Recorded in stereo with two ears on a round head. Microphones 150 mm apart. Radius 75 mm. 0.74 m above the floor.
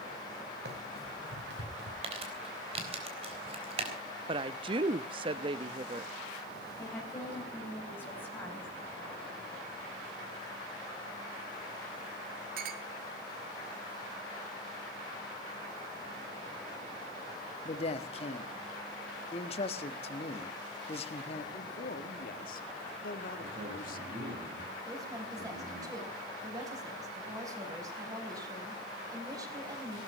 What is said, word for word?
But I do, said Lady Hibbert. I have been in movies with stars. The Death King. Entrusted to me, his companion. Oh, yes. Though not of course you. This one possessed, too, the reticence the householders have always shown, in which the enemy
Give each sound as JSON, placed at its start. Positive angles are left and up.
{"t": 0.7, "sound": "running footsteps", "side_deg": -75, "distance_m": 7.5}
{"t": 2.0, "sound": "crumpling", "side_deg": -40, "distance_m": 3.5}
{"t": 4.3, "sound": "a woman speaking", "side_deg": -30, "distance_m": 0.6}
{"t": 6.8, "sound": "a woman speaking", "side_deg": 10, "distance_m": 4.0}
{"t": 12.6, "sound": "a clink", "side_deg": -60, "distance_m": 1.5}
{"t": 17.6, "sound": "a man speaking", "side_deg": 35, "distance_m": 1.4}
{"t": 21.5, "sound": "a man speaking", "side_deg": 55, "distance_m": 1.8}
{"t": 23.4, "sound": "a man speaking", "side_deg": -45, "distance_m": 6.5}
{"t": 24.9, "sound": "a woman speaking", "side_deg": -20, "distance_m": 4.5}